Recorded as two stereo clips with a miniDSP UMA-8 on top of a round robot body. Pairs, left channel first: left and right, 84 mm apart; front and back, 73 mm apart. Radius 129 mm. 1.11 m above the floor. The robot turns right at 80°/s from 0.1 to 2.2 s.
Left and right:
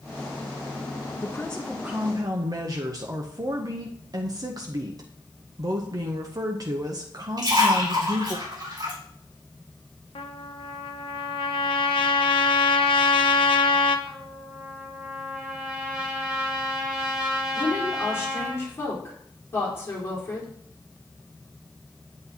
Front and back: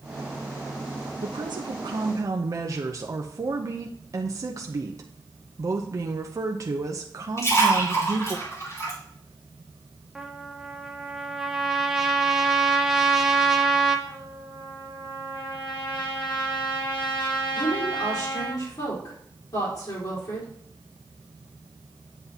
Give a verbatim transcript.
The principal compound measures are four beat and six beat, both being referred to as compound duplicate. Women are strange folk, thought Sir Wilfrid.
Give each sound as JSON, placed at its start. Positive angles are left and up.
{"t": 1.2, "sound": "a woman speaking", "azimuth_deg": 145, "distance_m": 0.7}
{"t": 7.4, "sound": "a splash", "azimuth_deg": -50, "distance_m": 5.5}
{"t": 10.2, "sound": "a trumpet", "azimuth_deg": 95, "distance_m": 0.8}
{"t": 14.1, "sound": "a trumpet", "azimuth_deg": -10, "distance_m": 1.7}
{"t": 17.5, "sound": "a woman speaking", "azimuth_deg": 30, "distance_m": 4.0}